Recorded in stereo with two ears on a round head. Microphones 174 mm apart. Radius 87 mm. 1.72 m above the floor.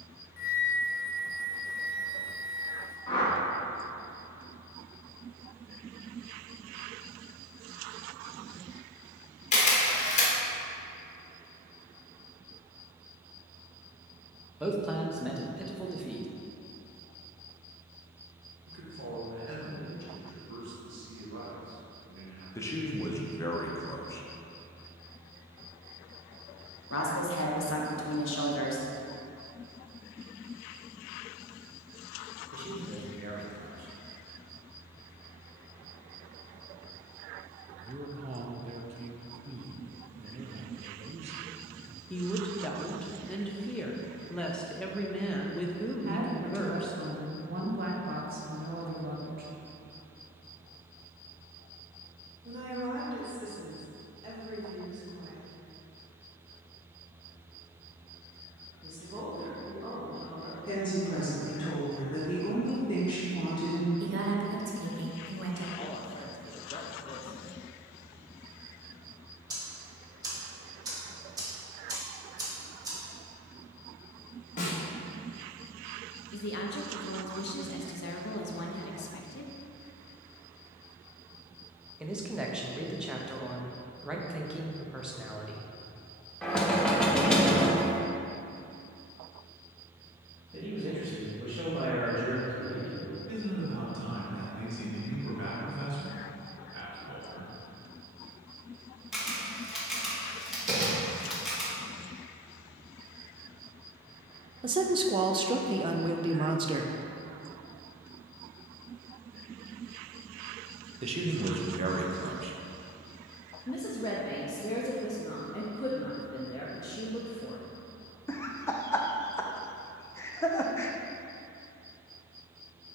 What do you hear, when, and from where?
0.4 s a flute: 50° left (ahead or behind), 0.5 m
3.1 s a whoosh: 25° left (ahead or behind), 1.2 m
9.5 s a camera shutter: 35° left (ahead or behind), 1.2 m
14.6 s a man speaking: 5° right (ahead or behind), 0.8 m
18.7 s a man speaking: 65° right (ahead or behind), 1.4 m
22.6 s a man speaking: 15° left (ahead or behind), 0.8 m
26.9 s a woman speaking: 70° left (ahead or behind), 1.0 m
32.5 s a man speaking: 45° right (ahead or behind), 1.1 m
37.7 s a man speaking: 35° right (ahead or behind), 0.7 m
42.1 s a woman speaking: 5° left (ahead or behind), 0.7 m
46.0 s a woman speaking: 50° right (ahead or behind), 1.0 m
52.5 s a woman speaking: 25° right (ahead or behind), 1.7 m
58.8 s a woman speaking: 25° right (ahead or behind), 1.2 m
60.7 s a woman speaking: 25° left (ahead or behind), 1.0 m
64.0 s a woman speaking: 60° right (ahead or behind), 0.9 m
65.8 s a man speaking: 30° left (ahead or behind), 0.7 m
69.5 s ticking: 20° right (ahead or behind), 1.3 m
74.6 s a snare drum: 40° left (ahead or behind), 1.5 m
76.3 s a woman speaking: 55° left (ahead or behind), 0.8 m
82.0 s a man speaking: 5° right (ahead or behind), 0.8 m
86.4 s knocking: 5° left (ahead or behind), 0.6 m
90.5 s a man speaking: 30° right (ahead or behind), 1.4 m
93.3 s a man speaking: 75° right (ahead or behind), 1.8 m
99.1 s a camera shutter: centre (ahead or behind), 1.1 m
100.7 s tapping: 40° right (ahead or behind), 1.9 m
104.6 s a man speaking: 25° right (ahead or behind), 0.5 m
111.0 s a man speaking: 35° right (ahead or behind), 0.7 m
113.7 s a woman speaking: 20° left (ahead or behind), 0.7 m
118.3 s laughter: 15° left (ahead or behind), 0.5 m